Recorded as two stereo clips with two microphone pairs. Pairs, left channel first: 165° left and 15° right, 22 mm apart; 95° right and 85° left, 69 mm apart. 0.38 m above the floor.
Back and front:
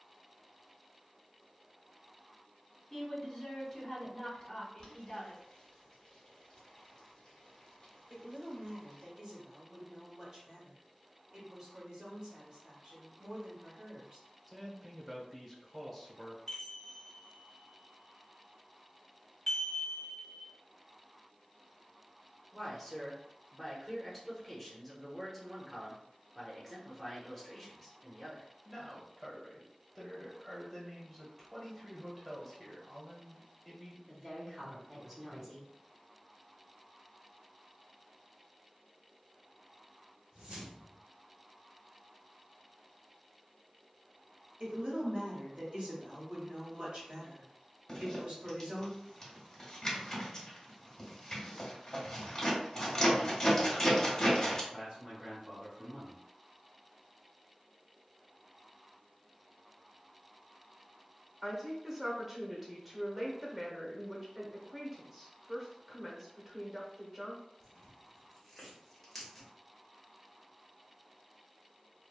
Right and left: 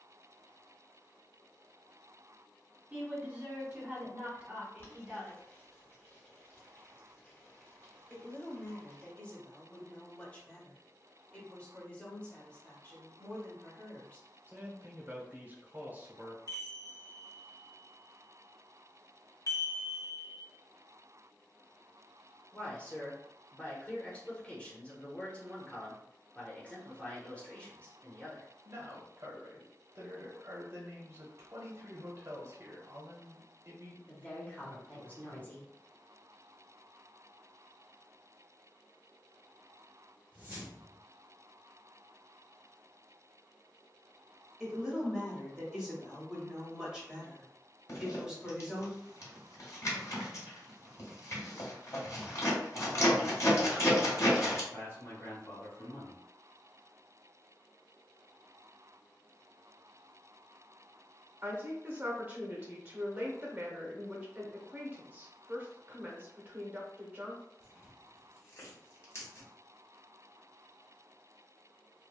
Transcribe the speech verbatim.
He would deserve to have it knocked off if he died. It little mattered that Isabel would know much better. It was for his own satisfaction more than for hers. Sad thing about these costs of our... Why, sir, by clear explications of the words in one column, by exemplifying illustrations in the other. Now, Cartwright, there are the names of twenty-three hotels here, all in immediate... The very column that was noisy. It little mattered that Isabel would know much better. It was for his own... I asked my grandfather for money. I take this opportunity to relate the manner in which an acquaintance first commenced between Doctor John...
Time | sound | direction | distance
2.9 | a woman speaking | 135° left | 1.2 m
4.8 | boiling | 150° right | 1.1 m
8.1 | a woman speaking | 35° right | 1.1 m
14.5 | a man speaking | 60° left | 0.8 m
16.5 | a chime | 115° right | 0.8 m
22.5 | a man speaking | 120° right | 0.9 m
28.6 | a man speaking | 60° left | 1.0 m
34.1 | a woman speaking | 75° right | 1.0 m
40.3 | a whoosh | 20° left | 1.3 m
44.6 | a woman speaking | 5° left | 1.4 m
47.9 | a zipper | 130° right | 1.3 m
54.7 | a man speaking | 55° right | 1.0 m
61.4 | a woman speaking | 55° left | 0.8 m
67.6 | tearing paper | 115° right | 1.0 m